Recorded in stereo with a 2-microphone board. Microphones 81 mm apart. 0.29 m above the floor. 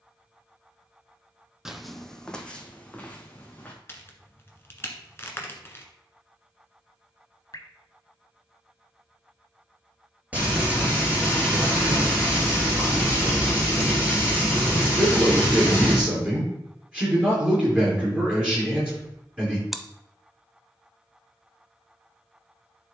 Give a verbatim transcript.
Nicola was getting to be something. She did not look at Vancouver as she answered, and the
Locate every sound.
1.6 s footsteps: 5° right (ahead or behind), 0.6 m; by 3.8 s 20° left (ahead or behind), 1.6 m
3.9 s a crack: 30° left (ahead or behind), 1.3 m
7.5 s dripping: 50° left (ahead or behind), 0.8 m
10.3 s frying: 20° right (ahead or behind), 3.5 m
14.9 s a man speaking: 15° right (ahead or behind), 4.5 m
19.7 s chewing: 5° right (ahead or behind), 0.5 m